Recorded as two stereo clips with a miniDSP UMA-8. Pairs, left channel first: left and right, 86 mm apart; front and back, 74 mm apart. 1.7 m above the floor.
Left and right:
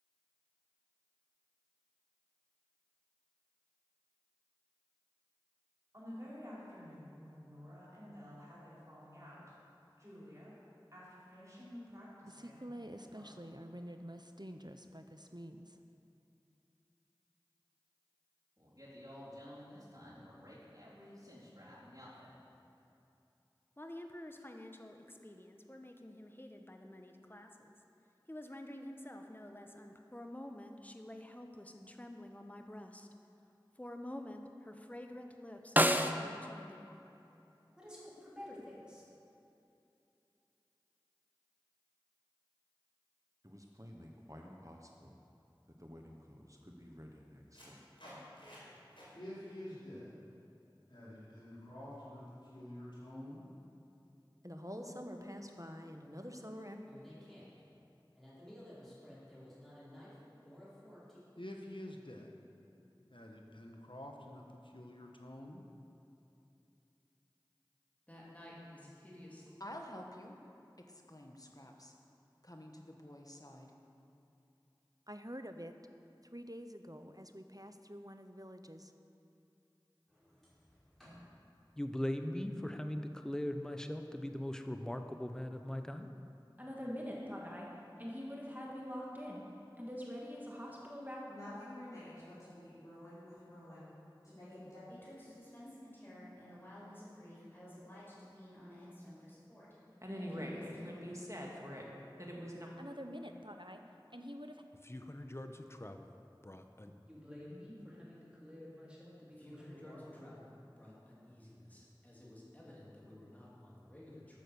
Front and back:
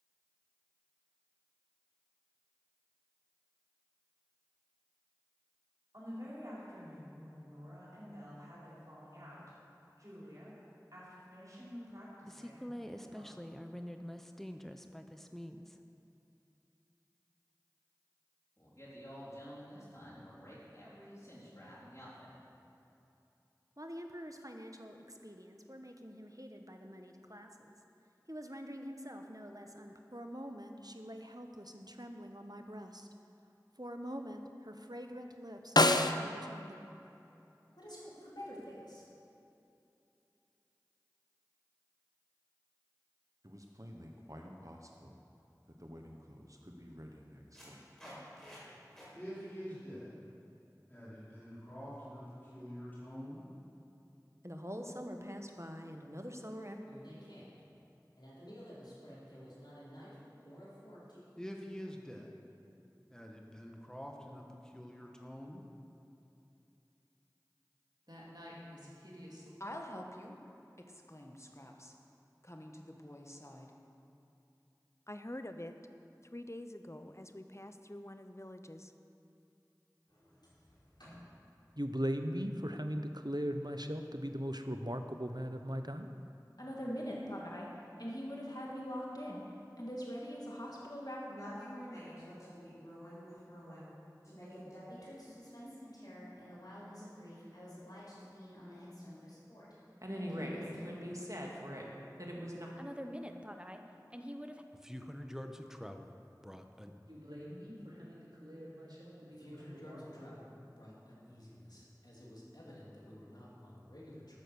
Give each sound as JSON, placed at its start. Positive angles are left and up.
{"t": 5.9, "sound": "a woman speaking", "azimuth_deg": -140, "distance_m": 5.0}
{"t": 12.2, "sound": "a woman speaking", "azimuth_deg": -85, "distance_m": 0.6}
{"t": 18.6, "sound": "a man speaking", "azimuth_deg": -45, "distance_m": 4.0}
{"t": 23.8, "sound": "a woman speaking", "azimuth_deg": 150, "distance_m": 1.0}
{"t": 30.1, "sound": "a woman speaking", "azimuth_deg": 165, "distance_m": 0.9}
{"t": 35.8, "sound": "a snare drum", "azimuth_deg": -20, "distance_m": 0.5}
{"t": 37.8, "sound": "a woman speaking", "azimuth_deg": -10, "distance_m": 3.5}
{"t": 43.4, "sound": "a man speaking", "azimuth_deg": -140, "distance_m": 0.9}
{"t": 47.5, "sound": "tape being pulled", "azimuth_deg": 80, "distance_m": 5.0}
{"t": 49.1, "sound": "a man speaking", "azimuth_deg": 65, "distance_m": 5.0}
{"t": 54.4, "sound": "a woman speaking", "azimuth_deg": -135, "distance_m": 1.0}
{"t": 56.9, "sound": "a man speaking", "azimuth_deg": 5, "distance_m": 5.0}
{"t": 61.4, "sound": "a man speaking", "azimuth_deg": 80, "distance_m": 1.4}
{"t": 68.1, "sound": "a woman speaking", "azimuth_deg": 160, "distance_m": 3.0}
{"t": 69.6, "sound": "a woman speaking", "azimuth_deg": 45, "distance_m": 1.3}
{"t": 75.1, "sound": "a woman speaking", "azimuth_deg": -50, "distance_m": 0.6}
{"t": 80.1, "sound": "a sliding door", "azimuth_deg": 5, "distance_m": 5.5}
{"t": 81.8, "sound": "a man speaking", "azimuth_deg": 170, "distance_m": 0.8}
{"t": 86.6, "sound": "a woman speaking", "azimuth_deg": -20, "distance_m": 1.5}
{"t": 91.3, "sound": "a woman speaking", "azimuth_deg": 45, "distance_m": 5.0}
{"t": 94.9, "sound": "a woman speaking", "azimuth_deg": 25, "distance_m": 5.5}
{"t": 100.0, "sound": "a woman speaking", "azimuth_deg": -140, "distance_m": 2.0}
{"t": 102.8, "sound": "a woman speaking", "azimuth_deg": -105, "distance_m": 0.9}
{"t": 104.7, "sound": "a man speaking", "azimuth_deg": 105, "distance_m": 0.7}
{"t": 107.1, "sound": "a man speaking", "azimuth_deg": -170, "distance_m": 3.5}
{"t": 109.3, "sound": "a man speaking", "azimuth_deg": 20, "distance_m": 3.0}